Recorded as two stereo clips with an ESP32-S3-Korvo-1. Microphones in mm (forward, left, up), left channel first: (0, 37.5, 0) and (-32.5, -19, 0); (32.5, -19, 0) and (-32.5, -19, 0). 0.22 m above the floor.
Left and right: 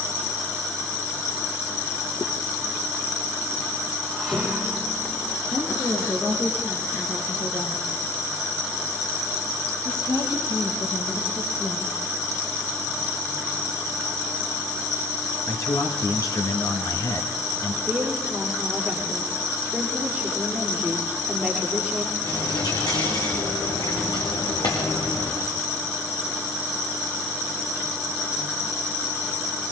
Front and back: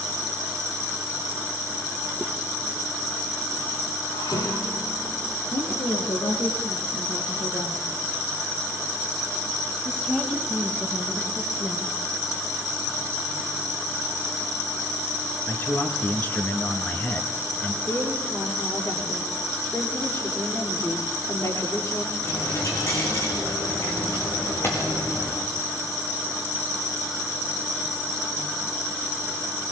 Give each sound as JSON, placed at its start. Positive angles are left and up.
{"t": 4.0, "sound": "dishes clattering", "azimuth_deg": -25, "distance_m": 5.5}
{"t": 5.5, "sound": "a woman speaking", "azimuth_deg": 0, "distance_m": 4.0}
{"t": 9.8, "sound": "a woman speaking", "azimuth_deg": 75, "distance_m": 6.0}
{"t": 15.5, "sound": "a man speaking", "azimuth_deg": 55, "distance_m": 3.0}
{"t": 17.8, "sound": "a woman speaking", "azimuth_deg": -45, "distance_m": 5.5}
{"t": 22.2, "sound": "a dropped coin", "azimuth_deg": 45, "distance_m": 5.5}